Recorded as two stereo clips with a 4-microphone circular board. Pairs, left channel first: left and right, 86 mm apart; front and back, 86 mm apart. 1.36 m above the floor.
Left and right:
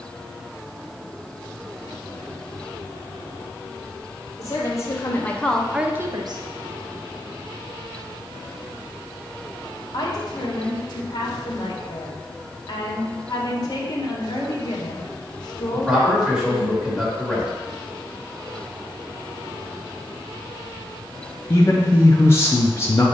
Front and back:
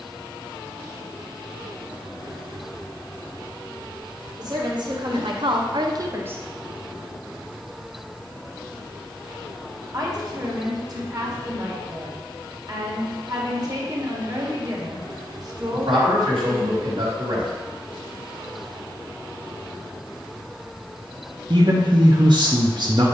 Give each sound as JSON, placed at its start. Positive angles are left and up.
{"t": 4.4, "sound": "a woman speaking", "azimuth_deg": 145, "distance_m": 1.5}
{"t": 9.9, "sound": "a woman speaking", "azimuth_deg": 135, "distance_m": 1.4}
{"t": 15.7, "sound": "a man speaking", "azimuth_deg": -170, "distance_m": 2.0}
{"t": 21.5, "sound": "a man speaking", "azimuth_deg": 150, "distance_m": 0.7}